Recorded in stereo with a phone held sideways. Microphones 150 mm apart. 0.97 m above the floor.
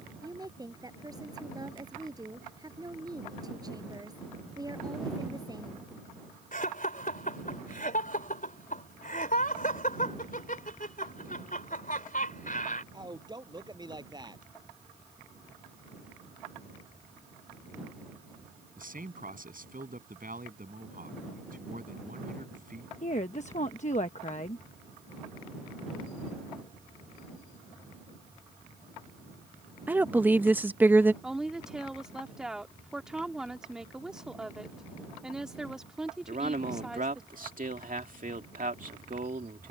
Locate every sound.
0.2 s a woman speaking: 25° right (ahead or behind)
6.5 s laughter: 65° left (ahead or behind)
12.9 s a man speaking: 30° right (ahead or behind)
18.8 s a man speaking: 70° right (ahead or behind)
23.0 s a woman speaking: 50° left (ahead or behind)
29.9 s a woman speaking: 10° right (ahead or behind)
31.2 s a woman speaking: 5° right (ahead or behind)
36.3 s a man speaking: 65° right (ahead or behind)